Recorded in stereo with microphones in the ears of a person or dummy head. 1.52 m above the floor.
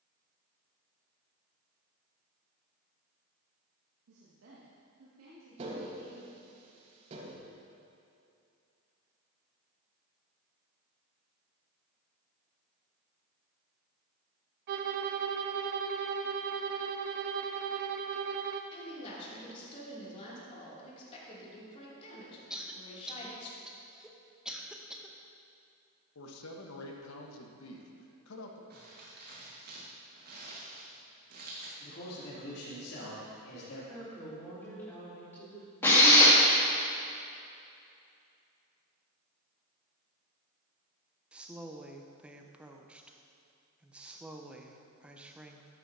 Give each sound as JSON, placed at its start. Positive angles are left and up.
{"t": 4.1, "sound": "a woman speaking", "side_deg": -85, "distance_m": 1.7}
{"t": 5.6, "sound": "tapping", "side_deg": -35, "distance_m": 1.4}
{"t": 14.7, "sound": "a violin", "side_deg": -55, "distance_m": 0.5}
{"t": 18.7, "sound": "a woman speaking", "side_deg": 30, "distance_m": 3.0}
{"t": 22.5, "sound": "a cough", "side_deg": 0, "distance_m": 0.8}
{"t": 26.1, "sound": "a man speaking", "side_deg": 90, "distance_m": 1.2}
{"t": 28.7, "sound": "crumpling", "side_deg": -50, "distance_m": 1.6}
{"t": 31.8, "sound": "a man speaking", "side_deg": 60, "distance_m": 3.0}
{"t": 33.9, "sound": "a woman speaking", "side_deg": 15, "distance_m": 3.5}
{"t": 35.8, "sound": "a drill", "side_deg": 10, "distance_m": 2.5}
{"t": 41.3, "sound": "a woman speaking", "side_deg": -10, "distance_m": 0.8}